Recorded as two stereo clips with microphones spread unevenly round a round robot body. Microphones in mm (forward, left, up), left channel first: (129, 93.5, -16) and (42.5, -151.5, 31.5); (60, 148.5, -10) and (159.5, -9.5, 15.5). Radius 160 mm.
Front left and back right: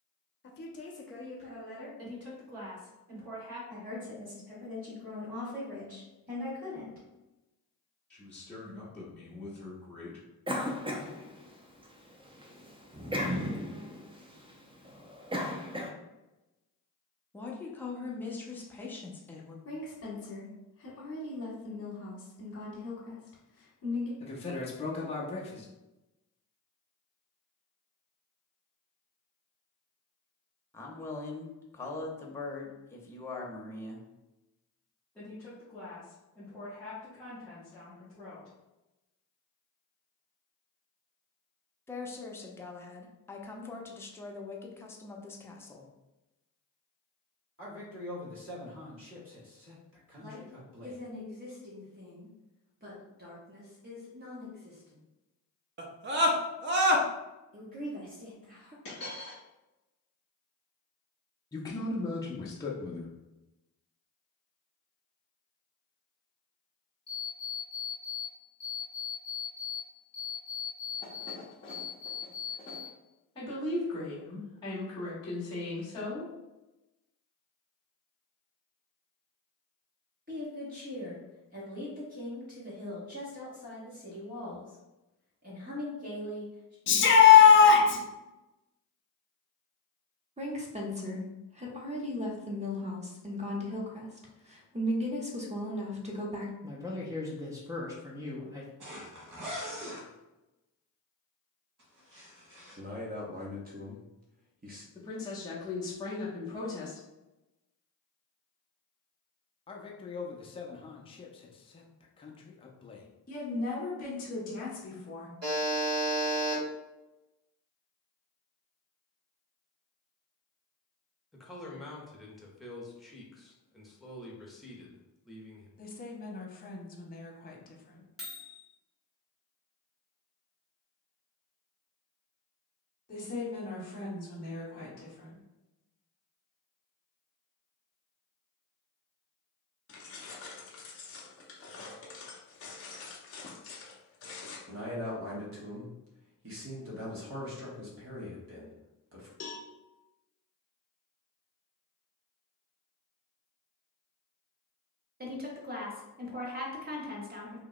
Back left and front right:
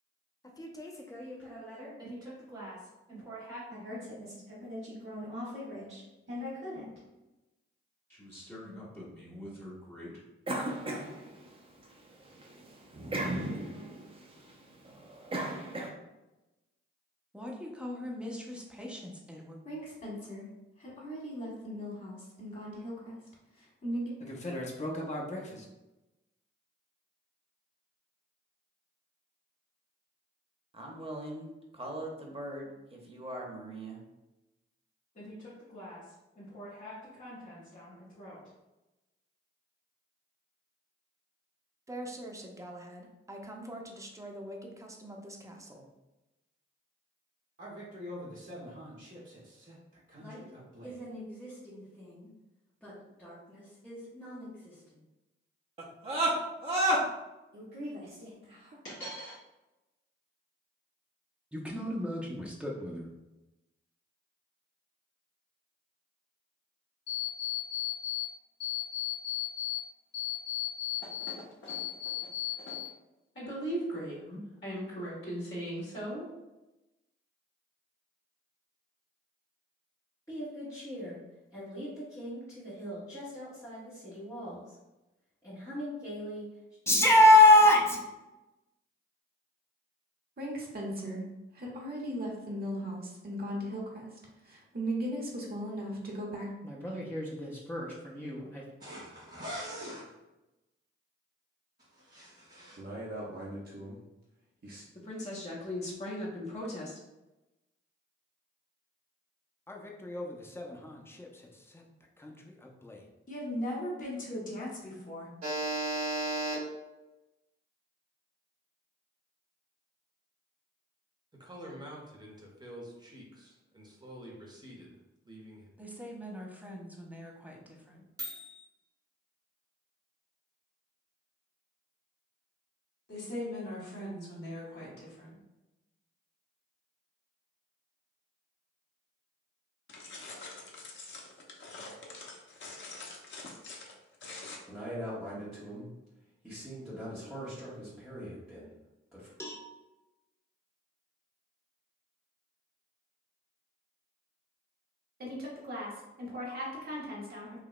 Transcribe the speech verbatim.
A few days ago, you got a letter. Then he took the glass and poured half. I heard, said Missus Pepper, that you'd grown awfully rich, and I couldn't. She was staring up at me with her great... Why do you call her Mistress Patience, Edward? Frank Spencer had already left the mill house and gone to Hillcrest. The Confederates broke up our breakfast. I'm willing. Call it the bird, if you are, Maria. Then he took the glass and poured half the contents down her throat. Fair sir, said Galahad, I come forth to destroy the wicked custom of this castle. Our victory over the seven Han ships has set the country Light ablaze. Is an existing thing, but darkness is non-existent. You grieve, I say at the heart. You cannot imagine my stepmother. I believe, Graham, I am correct in saying so. Be of good cheer, and lead the king to the hill just outside the city walls. And humming gaily, SHIT! Frank Spencer had already left the mill house and gone to Hillcrest when McGinnis was well enough to go back. My brother hears this first from you. I... When I had outlined it to him, he... The Princess Jacqueline sprang up in protest. Our victory over the seven Han ships has set the country ablaze. You have never been to a dance before. The color mounted into Phil's cheeks and slowly receded, leaving him. They say men are friends when they are quite different. They say men are friends when they are quite different. When I had outlined it to him, he seemed about as horror-struck as Perry had been. The Then he took the glass and poured half the contents down her.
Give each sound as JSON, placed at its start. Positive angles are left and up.
{"t": 0.4, "sound": "a woman speaking", "azimuth_deg": 60, "distance_m": 0.8}
{"t": 2.0, "sound": "a woman speaking", "azimuth_deg": -130, "distance_m": 1.5}
{"t": 3.7, "sound": "a woman speaking", "azimuth_deg": -50, "distance_m": 1.6}
{"t": 8.1, "sound": "a man speaking", "azimuth_deg": 110, "distance_m": 1.1}
{"t": 10.5, "sound": "a cough", "azimuth_deg": -45, "distance_m": 0.5}
{"t": 17.3, "sound": "a woman speaking", "azimuth_deg": 40, "distance_m": 0.5}
{"t": 19.6, "sound": "a woman speaking", "azimuth_deg": 95, "distance_m": 1.8}
{"t": 24.2, "sound": "a man speaking", "azimuth_deg": 115, "distance_m": 0.6}
{"t": 30.7, "sound": "a man speaking", "azimuth_deg": 0, "distance_m": 0.8}
{"t": 35.1, "sound": "a woman speaking", "azimuth_deg": 145, "distance_m": 0.8}
{"t": 41.9, "sound": "a woman speaking", "azimuth_deg": 15, "distance_m": 0.6}
{"t": 47.6, "sound": "a man speaking", "azimuth_deg": -75, "distance_m": 1.7}
{"t": 50.2, "sound": "a woman speaking", "azimuth_deg": -165, "distance_m": 0.7}
{"t": 55.8, "sound": "a scream", "azimuth_deg": -105, "distance_m": 0.6}
{"t": 57.5, "sound": "a woman speaking", "azimuth_deg": -50, "distance_m": 0.9}
{"t": 58.9, "sound": "a dropped coin", "azimuth_deg": 145, "distance_m": 1.6}
{"t": 61.5, "sound": "a man speaking", "azimuth_deg": 35, "distance_m": 0.5}
{"t": 67.1, "sound": "an alarm clock", "azimuth_deg": 140, "distance_m": 0.7}
{"t": 73.3, "sound": "a woman speaking", "azimuth_deg": 145, "distance_m": 1.9}
{"t": 80.3, "sound": "a woman speaking", "azimuth_deg": -170, "distance_m": 1.2}
{"t": 86.9, "sound": "a shout", "azimuth_deg": 50, "distance_m": 0.9}
{"t": 90.4, "sound": "a woman speaking", "azimuth_deg": -45, "distance_m": 1.0}
{"t": 96.6, "sound": "a man speaking", "azimuth_deg": 165, "distance_m": 0.5}
{"t": 98.8, "sound": "a zipper", "azimuth_deg": -120, "distance_m": 1.3}
{"t": 102.8, "sound": "a man speaking", "azimuth_deg": -55, "distance_m": 0.7}
{"t": 105.0, "sound": "a woman speaking", "azimuth_deg": 130, "distance_m": 0.8}
{"t": 109.7, "sound": "a man speaking", "azimuth_deg": 75, "distance_m": 0.5}
{"t": 113.3, "sound": "a woman speaking", "azimuth_deg": 110, "distance_m": 1.2}
{"t": 115.4, "sound": "a buzzer", "azimuth_deg": -85, "distance_m": 1.8}
{"t": 121.3, "sound": "a man speaking", "azimuth_deg": 0, "distance_m": 0.9}
{"t": 125.8, "sound": "a woman speaking", "azimuth_deg": 30, "distance_m": 0.8}
{"t": 128.2, "sound": "a microwave", "azimuth_deg": 0, "distance_m": 0.9}
{"t": 133.1, "sound": "a woman speaking", "azimuth_deg": 125, "distance_m": 1.6}
{"t": 139.9, "sound": "keys jangling", "azimuth_deg": 115, "distance_m": 0.7}
{"t": 144.7, "sound": "a man speaking", "azimuth_deg": -155, "distance_m": 0.9}
{"t": 149.4, "sound": "a cowbell", "azimuth_deg": 60, "distance_m": 0.7}
{"t": 155.2, "sound": "a woman speaking", "azimuth_deg": -60, "distance_m": 1.0}